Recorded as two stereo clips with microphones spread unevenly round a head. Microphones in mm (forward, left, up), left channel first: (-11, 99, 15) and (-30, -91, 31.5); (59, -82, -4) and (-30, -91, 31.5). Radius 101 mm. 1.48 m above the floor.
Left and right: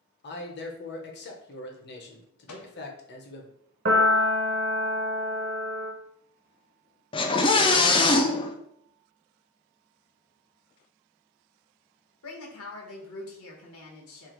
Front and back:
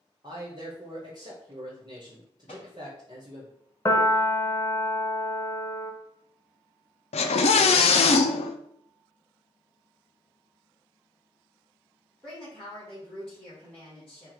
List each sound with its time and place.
0.2 s a man speaking: 120° left, 1.1 m
2.5 s a microwave: 70° left, 0.9 m
3.9 s a piano: 60° right, 0.9 m
7.1 s a scream: 20° left, 0.5 m
12.2 s a woman speaking: 95° left, 1.6 m